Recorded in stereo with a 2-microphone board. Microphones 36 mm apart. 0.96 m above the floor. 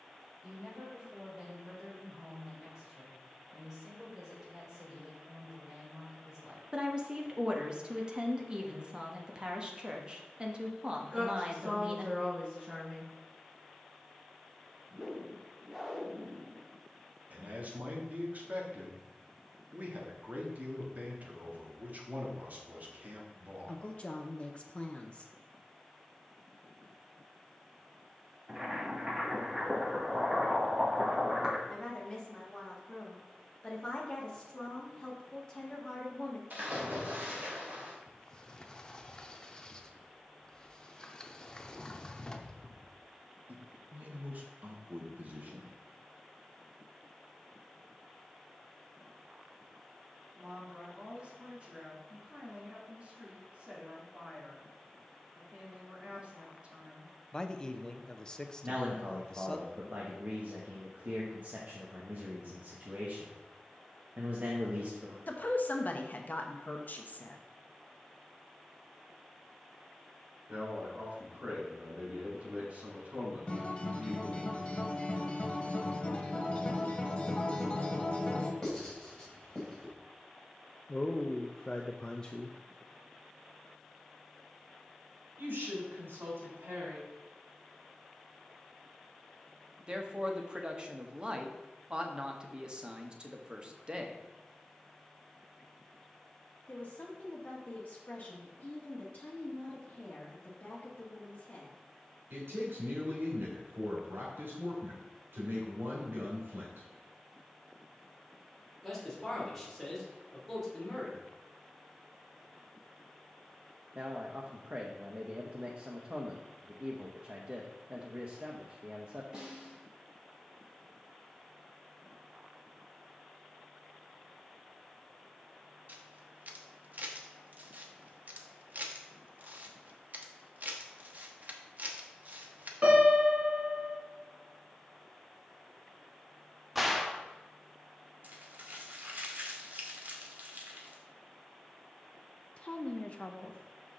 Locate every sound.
0.4 s a woman speaking: 10° right (ahead or behind), 3.5 m
6.7 s a woman speaking: 25° right (ahead or behind), 1.2 m
11.1 s a woman speaking: 25° right (ahead or behind), 3.5 m
14.9 s a whoosh: 5° right (ahead or behind), 1.2 m
17.3 s a man speaking: 45° right (ahead or behind), 1.6 m
23.7 s a woman speaking: 35° left (ahead or behind), 0.6 m
28.5 s boiling: 20° right (ahead or behind), 1.7 m
31.7 s a woman speaking: 20° left (ahead or behind), 2 m
36.5 s a splash: 50° right (ahead or behind), 1.8 m
38.1 s a sliding door: 20° left (ahead or behind), 0.6 m
43.5 s a man speaking: 50° right (ahead or behind), 0.9 m
50.4 s a woman speaking: 30° right (ahead or behind), 2.5 m
57.3 s a man speaking: 20° left (ahead or behind), 0.5 m
58.6 s a man speaking: 50° right (ahead or behind), 1.2 m
65.3 s a woman speaking: 55° left (ahead or behind), 0.8 m
70.5 s a man speaking: 40° right (ahead or behind), 3 m
73.5 s a guitar: 30° left (ahead or behind), 0.9 m
78.6 s writing: 15° left (ahead or behind), 2 m
80.9 s a man speaking: 20° left (ahead or behind), 0.5 m
85.4 s a woman speaking: 85° right, 3 m
89.9 s a man speaking: 25° right (ahead or behind), 0.9 m
96.7 s a woman speaking: 40° left (ahead or behind), 1.5 m
102.3 s a man speaking: 80° right, 2.5 m
108.8 s a man speaking: 5° left (ahead or behind), 2.5 m
114.0 s a man speaking: 35° right (ahead or behind), 0.7 m
119.3 s a snare drum: 20° right (ahead or behind), 2.5 m
125.9 s a camera shutter: 55° right (ahead or behind), 1.0 m
132.8 s a piano: 40° right (ahead or behind), 2 m
136.8 s a gunshot: 5° right (ahead or behind), 0.6 m
138.2 s crumpling: 55° right (ahead or behind), 1.3 m
142.6 s a woman speaking: 35° left (ahead or behind), 0.6 m